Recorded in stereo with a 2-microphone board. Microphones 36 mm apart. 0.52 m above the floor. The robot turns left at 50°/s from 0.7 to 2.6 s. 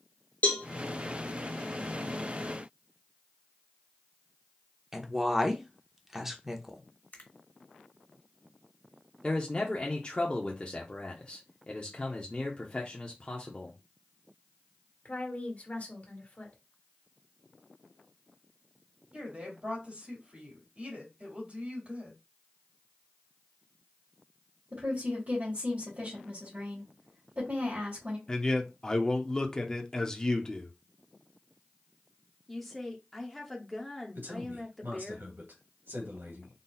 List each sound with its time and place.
0.4 s a cowbell: 50° left (ahead or behind), 1.0 m
4.9 s a woman speaking: 10° right (ahead or behind), 0.9 m
7.1 s a finger snap: 55° left (ahead or behind), 1.9 m
9.2 s a man speaking: 25° left (ahead or behind), 0.9 m
15.1 s a woman speaking: 45° left (ahead or behind), 1.8 m
19.1 s a woman speaking: 40° right (ahead or behind), 3 m
24.7 s a woman speaking: 55° right (ahead or behind), 2.5 m
28.3 s a man speaking: 15° left (ahead or behind), 0.8 m
32.5 s a woman speaking: centre (ahead or behind), 1.1 m
34.1 s a man speaking: 70° right (ahead or behind), 2 m